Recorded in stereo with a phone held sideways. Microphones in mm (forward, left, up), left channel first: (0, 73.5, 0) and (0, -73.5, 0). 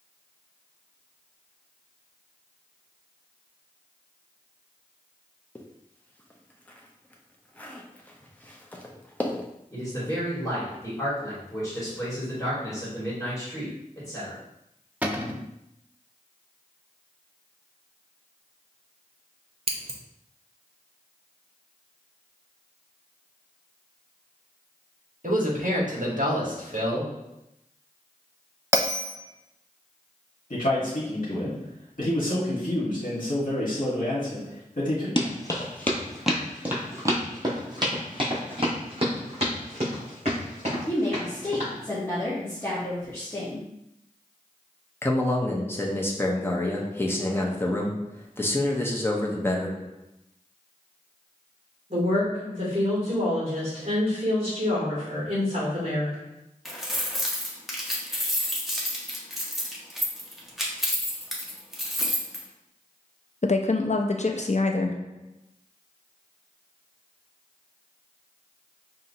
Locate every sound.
5.5 s a zipper: 10° left (ahead or behind), 0.6 m
9.7 s a man speaking: 25° left (ahead or behind), 1.8 m
15.0 s a cupboard door: 10° right (ahead or behind), 0.5 m
19.7 s scissors: 45° right (ahead or behind), 0.6 m
25.2 s a man speaking: 65° right (ahead or behind), 1.3 m
28.7 s a bell: 15° right (ahead or behind), 1.0 m
30.5 s a man speaking: 70° left (ahead or behind), 1.4 m
35.2 s running footsteps: 30° left (ahead or behind), 1.1 m; by 41.7 s 50° right (ahead or behind), 4 m
40.9 s a woman speaking: 15° left (ahead or behind), 1.1 m
45.0 s a man speaking: 15° left (ahead or behind), 0.7 m
51.9 s a woman speaking: 45° right (ahead or behind), 2.5 m
56.6 s keys jangling: centre (ahead or behind), 0.8 m
63.4 s a woman speaking: 55° left (ahead or behind), 0.5 m